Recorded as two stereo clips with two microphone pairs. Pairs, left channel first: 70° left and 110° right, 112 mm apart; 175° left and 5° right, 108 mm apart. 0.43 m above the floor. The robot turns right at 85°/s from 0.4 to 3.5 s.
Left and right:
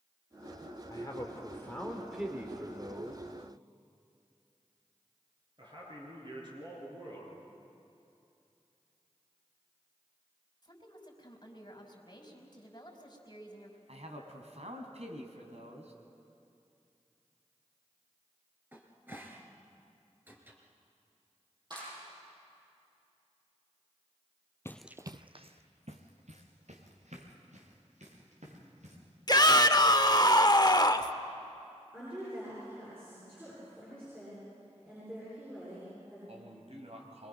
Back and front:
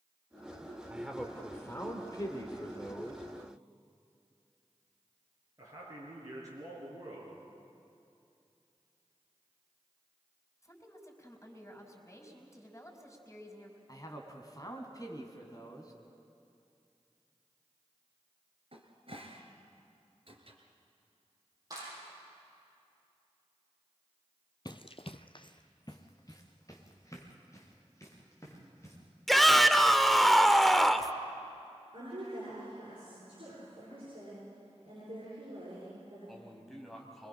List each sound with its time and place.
0.9 s a man speaking: 65° left, 1.5 m; by 3.2 s 100° right, 1.5 m
5.6 s a man speaking: 65° right, 7.5 m
10.6 s a woman speaking: 115° left, 3 m
13.9 s a man speaking: 130° right, 3 m
18.7 s a cupboard door: 40° right, 2.5 m
21.7 s a clap: 60° right, 10 m
24.6 s running footsteps: 130° left, 0.6 m; by 28.9 s 120° right, 6.5 m
29.3 s a shout: 85° left, 0.9 m
31.9 s a woman speaking: 40° right, 8.5 m
36.3 s a man speaking: 95° right, 3.5 m